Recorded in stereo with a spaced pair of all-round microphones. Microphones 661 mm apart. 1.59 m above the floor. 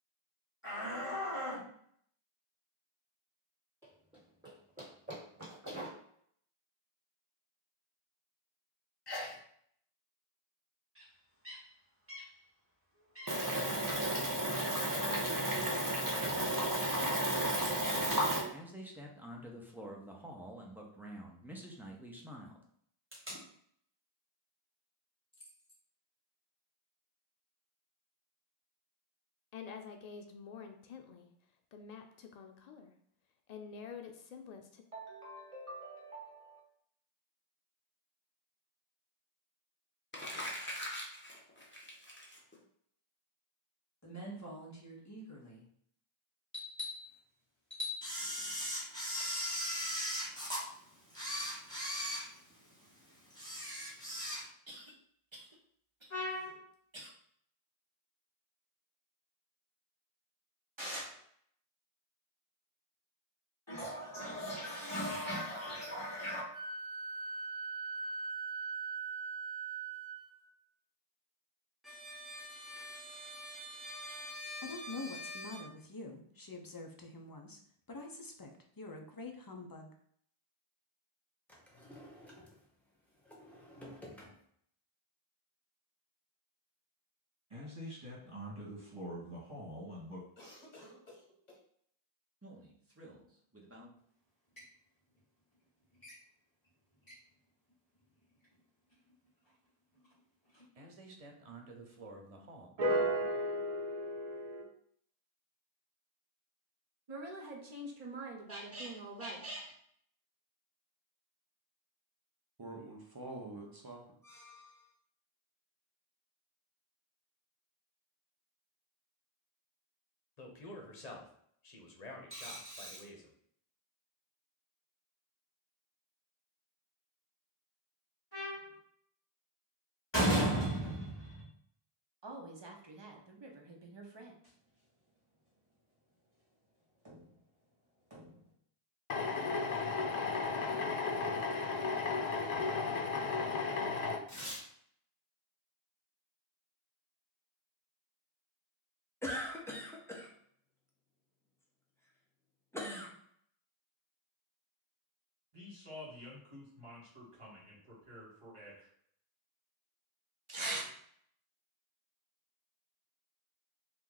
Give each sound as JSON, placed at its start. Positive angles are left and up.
{"t": 0.6, "sound": "a shout", "side_deg": 20, "distance_m": 1.6}
{"t": 3.8, "sound": "running footsteps", "side_deg": 5, "distance_m": 2.0}
{"t": 9.1, "sound": "a sneeze", "side_deg": 40, "distance_m": 0.6}
{"t": 10.9, "sound": "a bird", "side_deg": -20, "distance_m": 1.3}
{"t": 13.3, "sound": "boiling", "side_deg": -30, "distance_m": 0.8}
{"t": 18.5, "sound": "a man speaking", "side_deg": -5, "distance_m": 0.6}
{"t": 23.1, "sound": "tape being pulled", "side_deg": -20, "distance_m": 1.2}
{"t": 25.3, "sound": "keys jangling", "side_deg": 20, "distance_m": 0.8}
{"t": 29.5, "sound": "a woman speaking", "side_deg": 75, "distance_m": 0.6}
{"t": 34.9, "sound": "a ringtone", "side_deg": -55, "distance_m": 1.0}
{"t": 40.1, "sound": "crumpling", "side_deg": 20, "distance_m": 0.7}
{"t": 44.0, "sound": "a woman speaking", "side_deg": 25, "distance_m": 1.2}
{"t": 46.5, "sound": "a bell", "side_deg": 15, "distance_m": 1.0}
{"t": 48.0, "sound": "a camera shutter", "side_deg": 5, "distance_m": 1.2}
{"t": 54.7, "sound": "a cough", "side_deg": -45, "distance_m": 1.0}
{"t": 56.1, "sound": "a trumpet", "side_deg": 25, "distance_m": 1.6}
{"t": 60.8, "sound": "dishes clattering", "side_deg": -45, "distance_m": 1.8}
{"t": 63.7, "sound": "a toilet flushing", "side_deg": 20, "distance_m": 1.9}
{"t": 66.5, "sound": "a flute", "side_deg": -5, "distance_m": 1.4}
{"t": 71.8, "sound": "a violin", "side_deg": 0, "distance_m": 0.7}
{"t": 74.6, "sound": "a woman speaking", "side_deg": 35, "distance_m": 0.5}
{"t": 81.5, "sound": "a drawer", "side_deg": 0, "distance_m": 0.6}
{"t": 87.5, "sound": "a man speaking", "side_deg": -45, "distance_m": 1.8}
{"t": 90.4, "sound": "a cough", "side_deg": 80, "distance_m": 1.5}
{"t": 92.4, "sound": "a man speaking", "side_deg": -20, "distance_m": 0.9}
{"t": 94.0, "sound": "a squeak", "side_deg": 30, "distance_m": 1.6}
{"t": 100.8, "sound": "a man speaking", "side_deg": -60, "distance_m": 0.8}
{"t": 102.8, "sound": "a piano", "side_deg": -65, "distance_m": 0.7}
{"t": 107.1, "sound": "a woman speaking", "side_deg": -70, "distance_m": 0.8}
{"t": 108.5, "sound": "a squeak", "side_deg": -20, "distance_m": 0.7}
{"t": 112.6, "sound": "a man speaking", "side_deg": -35, "distance_m": 0.8}
{"t": 114.2, "sound": "a squeak", "side_deg": 5, "distance_m": 0.6}
{"t": 120.4, "sound": "a man speaking", "side_deg": 75, "distance_m": 0.9}
{"t": 122.3, "sound": "a dropped coin", "side_deg": -20, "distance_m": 1.2}
{"t": 128.3, "sound": "a trumpet", "side_deg": 35, "distance_m": 1.8}
{"t": 130.1, "sound": "a door slam", "side_deg": 20, "distance_m": 1.9}
{"t": 132.2, "sound": "a woman speaking", "side_deg": -40, "distance_m": 0.7}
{"t": 134.4, "sound": "tapping", "side_deg": -40, "distance_m": 1.6}
{"t": 139.1, "sound": "a drill", "side_deg": 80, "distance_m": 0.6}
{"t": 144.3, "sound": "tearing paper", "side_deg": 25, "distance_m": 1.4}
{"t": 149.2, "sound": "a cough", "side_deg": 5, "distance_m": 0.7}
{"t": 155.5, "sound": "a man speaking", "side_deg": -50, "distance_m": 1.5}
{"t": 160.5, "sound": "tearing paper", "side_deg": -45, "distance_m": 0.9}